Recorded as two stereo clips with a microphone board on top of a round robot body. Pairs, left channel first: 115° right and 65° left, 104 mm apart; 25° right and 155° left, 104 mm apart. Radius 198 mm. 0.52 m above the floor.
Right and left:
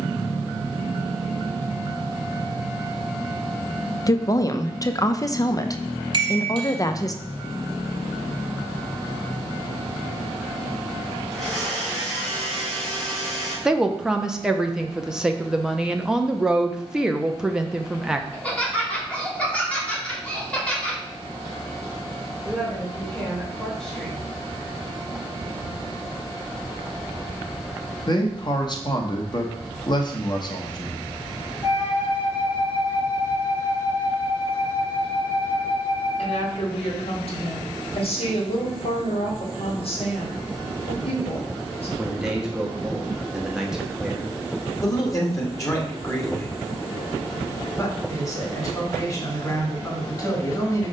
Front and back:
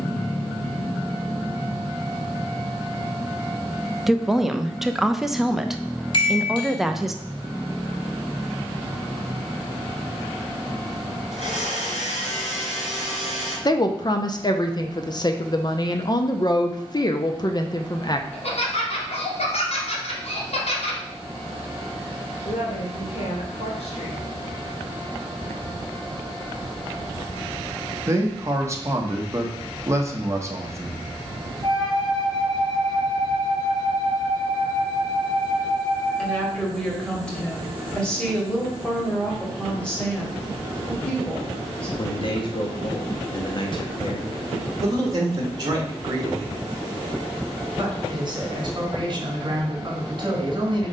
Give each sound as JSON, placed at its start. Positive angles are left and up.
{"t": 4.1, "sound": "a woman speaking", "azimuth_deg": -120, "distance_m": 0.8}
{"t": 6.1, "sound": "a chime", "azimuth_deg": 20, "distance_m": 1.2}
{"t": 11.3, "sound": "a blender", "azimuth_deg": -30, "distance_m": 3.0}
{"t": 13.7, "sound": "a woman speaking", "azimuth_deg": -15, "distance_m": 0.9}
{"t": 18.3, "sound": "laughter", "azimuth_deg": -35, "distance_m": 2.5}
{"t": 22.4, "sound": "a woman speaking", "azimuth_deg": -30, "distance_m": 2.5}
{"t": 28.1, "sound": "a man speaking", "azimuth_deg": -145, "distance_m": 1.4}
{"t": 31.6, "sound": "a flute", "azimuth_deg": -75, "distance_m": 4.0}
{"t": 36.2, "sound": "a woman speaking", "azimuth_deg": -105, "distance_m": 2.5}
{"t": 42.0, "sound": "a man speaking", "azimuth_deg": -15, "distance_m": 1.4}
{"t": 44.8, "sound": "a man speaking", "azimuth_deg": -160, "distance_m": 1.7}
{"t": 47.8, "sound": "a man speaking", "azimuth_deg": -170, "distance_m": 2.0}